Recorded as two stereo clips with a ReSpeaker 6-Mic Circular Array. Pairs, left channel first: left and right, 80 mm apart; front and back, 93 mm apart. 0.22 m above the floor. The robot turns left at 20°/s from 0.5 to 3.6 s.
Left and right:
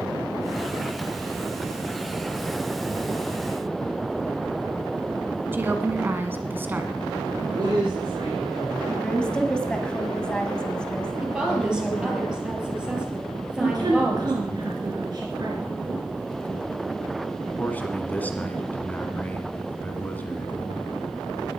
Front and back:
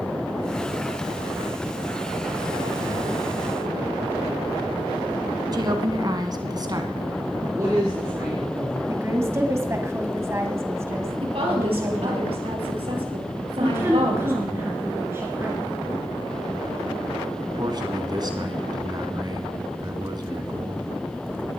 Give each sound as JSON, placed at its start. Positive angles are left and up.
{"t": 5.5, "sound": "a woman speaking", "azimuth_deg": -150, "distance_m": 1.8}
{"t": 7.5, "sound": "a man speaking", "azimuth_deg": -120, "distance_m": 4.5}
{"t": 8.9, "sound": "a woman speaking", "azimuth_deg": 155, "distance_m": 1.3}
{"t": 11.2, "sound": "a woman speaking", "azimuth_deg": -170, "distance_m": 5.0}
{"t": 13.6, "sound": "a woman speaking", "azimuth_deg": -115, "distance_m": 3.0}
{"t": 17.6, "sound": "a man speaking", "azimuth_deg": 155, "distance_m": 2.0}